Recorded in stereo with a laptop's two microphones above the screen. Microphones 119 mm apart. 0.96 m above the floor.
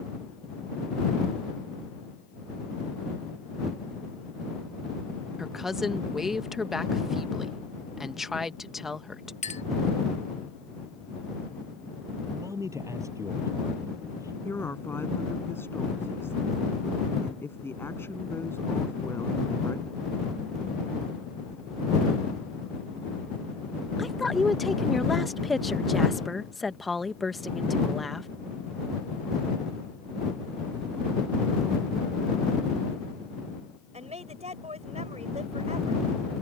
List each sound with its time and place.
5.4 s a woman speaking: 5° right (ahead or behind)
9.4 s a clink: 70° left (ahead or behind)
12.3 s a man speaking: 25° right (ahead or behind)
14.4 s a woman speaking: 20° left (ahead or behind)
24.0 s a woman speaking: centre (ahead or behind)
33.9 s a woman speaking: 65° right (ahead or behind)